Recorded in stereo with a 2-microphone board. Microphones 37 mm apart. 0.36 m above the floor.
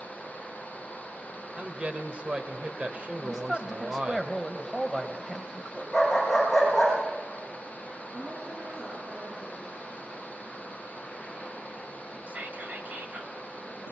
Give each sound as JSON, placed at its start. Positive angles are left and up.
{"t": 1.6, "sound": "a man speaking", "side_deg": -35, "distance_m": 1.6}
{"t": 3.2, "sound": "a woman speaking", "side_deg": -5, "distance_m": 1.5}
{"t": 5.9, "sound": "a dog barking", "side_deg": 0, "distance_m": 8.0}
{"t": 8.1, "sound": "a woman speaking", "side_deg": -30, "distance_m": 5.5}
{"t": 12.3, "sound": "whispering", "side_deg": -50, "distance_m": 2.0}